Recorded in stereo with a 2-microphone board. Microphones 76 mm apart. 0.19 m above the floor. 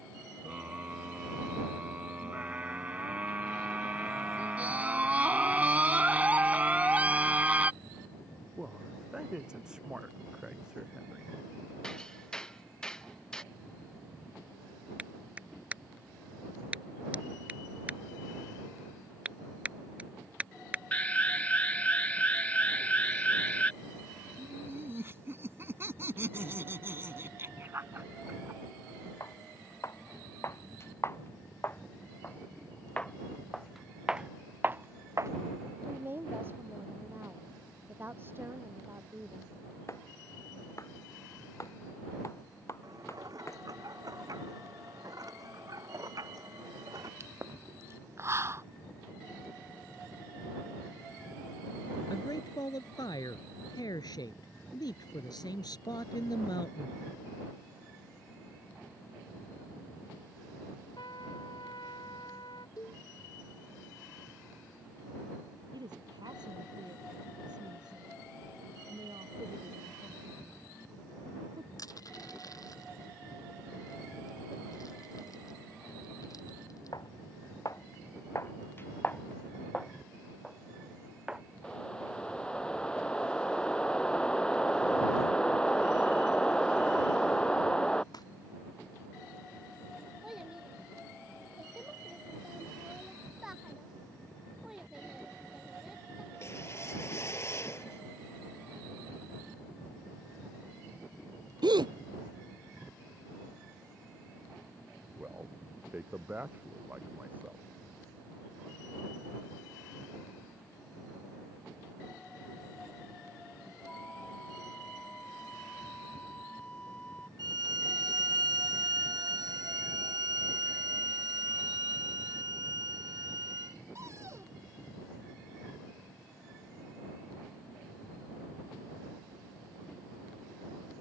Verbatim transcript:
Well, that isn't smart, cries Sir Henry. Without stirring and without breathing. A great ball of fire, pear-shaped, leaped for the same spot in the mountain. It is possible for it, seemed so, and they all fidgeted uncomfortably. Well, take a bachelor like myself.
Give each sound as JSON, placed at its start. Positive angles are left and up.
{"t": 0.5, "sound": "a scream", "side_deg": -20}
{"t": 8.6, "sound": "a man speaking", "side_deg": -10}
{"t": 11.8, "sound": "hammering", "side_deg": 10}
{"t": 15.0, "sound": "a clap", "side_deg": -20}
{"t": 20.9, "sound": "an alarm", "side_deg": 20}
{"t": 24.4, "sound": "laughter", "side_deg": -35}
{"t": 29.2, "sound": "footsteps", "side_deg": 45}
{"t": 35.9, "sound": "a woman speaking", "side_deg": -30}
{"t": 39.9, "sound": "a clap", "side_deg": 45}
{"t": 42.8, "sound": "dishes clattering", "side_deg": -55}
{"t": 47.2, "sound": "a pop", "side_deg": -35}
{"t": 52.1, "sound": "a man speaking", "side_deg": 65}
{"t": 61.0, "sound": "a trumpet", "side_deg": 85}
{"t": 62.8, "sound": "a cowbell", "side_deg": 55}
{"t": 65.7, "sound": "a woman speaking", "side_deg": -70}
{"t": 71.8, "sound": "crushing", "side_deg": 55}
{"t": 76.9, "sound": "footsteps", "side_deg": 60}
{"t": 81.6, "sound": "a whoosh", "side_deg": 15}
{"t": 88.1, "sound": "crumpling", "side_deg": 60}
{"t": 90.2, "sound": "a child speaking", "side_deg": -10}
{"t": 96.3, "sound": "a whoosh", "side_deg": 40}
{"t": 101.6, "sound": "a gasp", "side_deg": -80}
{"t": 105.2, "sound": "a man speaking", "side_deg": -25}
{"t": 113.9, "sound": "a flute", "side_deg": 15}
{"t": 117.4, "sound": "a violin", "side_deg": -75}
{"t": 124.0, "sound": "a cupboard door", "side_deg": -40}